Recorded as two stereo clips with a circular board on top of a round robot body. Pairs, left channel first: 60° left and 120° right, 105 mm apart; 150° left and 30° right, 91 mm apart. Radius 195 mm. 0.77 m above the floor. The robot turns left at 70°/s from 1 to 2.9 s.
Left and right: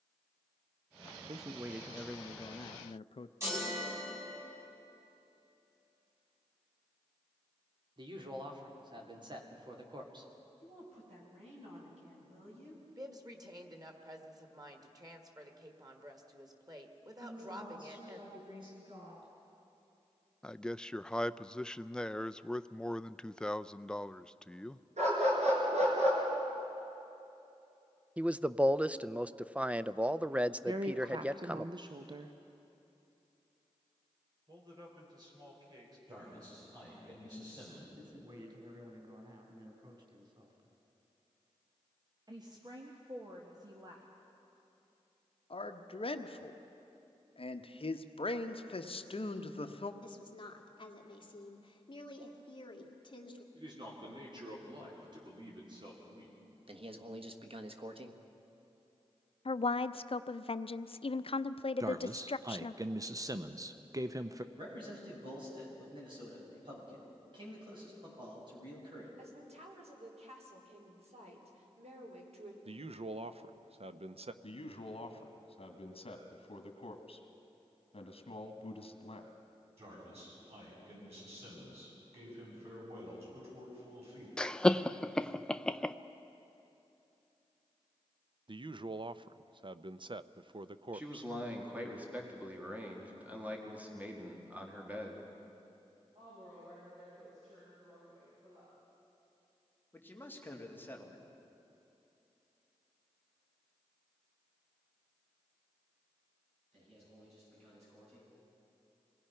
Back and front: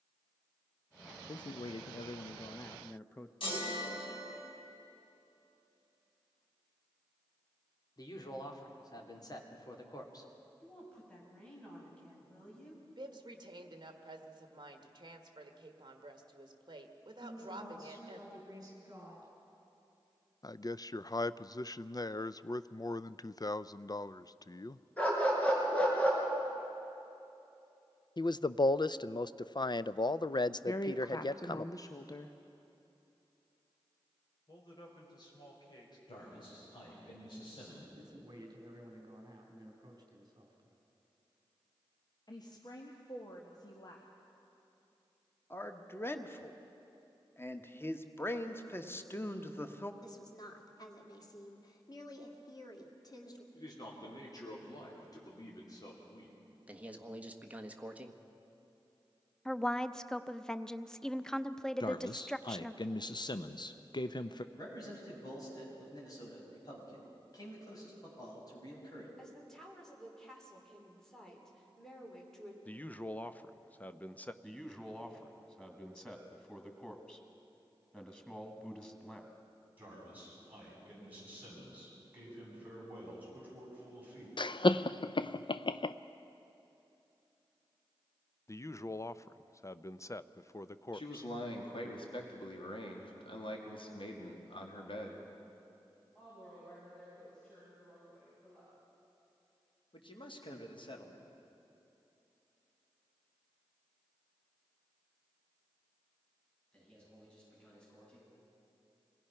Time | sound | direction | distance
1.3 | a man speaking | 165° right | 0.6 m
3.4 | a chime | 175° left | 6 m
8.0 | a man speaking | 165° right | 2.5 m
10.6 | a woman speaking | 135° right | 6 m
13.0 | a woman speaking | 70° right | 1.7 m
17.2 | a woman speaking | 80° right | 8.5 m
20.4 | a man speaking | 140° left | 0.6 m
25.0 | a dog barking | 135° right | 4 m
28.2 | a man speaking | 165° left | 0.6 m
30.7 | a woman speaking | 160° right | 0.9 m
34.5 | a man speaking | 170° right | 5.5 m
36.1 | a man speaking | 175° right | 4.5 m
38.0 | a man speaking | 75° right | 3.5 m
42.3 | a woman speaking | 170° right | 1.6 m
45.5 | a man speaking | 85° left | 1.2 m
50.0 | a woman speaking | 100° left | 2 m
53.5 | a man speaking | 165° right | 3 m
56.7 | a man speaking | 105° right | 1.7 m
59.5 | a woman speaking | 65° left | 0.7 m
61.8 | a man speaking | 175° right | 0.7 m
64.5 | a man speaking | 165° right | 6 m
69.2 | a woman speaking | 125° right | 4 m
72.7 | a man speaking | 135° right | 0.9 m
74.4 | a man speaking | 75° left | 2.0 m
79.8 | a man speaking | 100° right | 9.5 m
84.4 | laughter | 140° left | 0.5 m
88.5 | a man speaking | 155° right | 0.7 m
90.9 | a man speaking | 165° left | 2 m
96.2 | a woman speaking | 130° right | 7.5 m
99.9 | a man speaking | 130° left | 2.5 m
106.7 | a man speaking | 130° right | 9.5 m